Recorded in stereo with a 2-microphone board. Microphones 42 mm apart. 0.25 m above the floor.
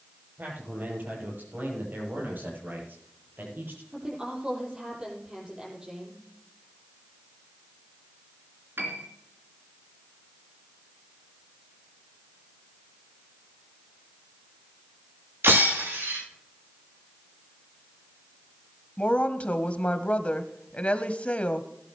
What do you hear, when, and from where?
0.4 s a man speaking: 45° right (ahead or behind), 7.5 m; by 3.8 s 55° right (ahead or behind), 6.5 m
3.9 s a woman speaking: 15° right (ahead or behind), 7.5 m
8.8 s a piano: 65° right (ahead or behind), 3.5 m
15.4 s breaking glass: 65° right (ahead or behind), 8.5 m
19.0 s a woman speaking: 30° left (ahead or behind), 1.3 m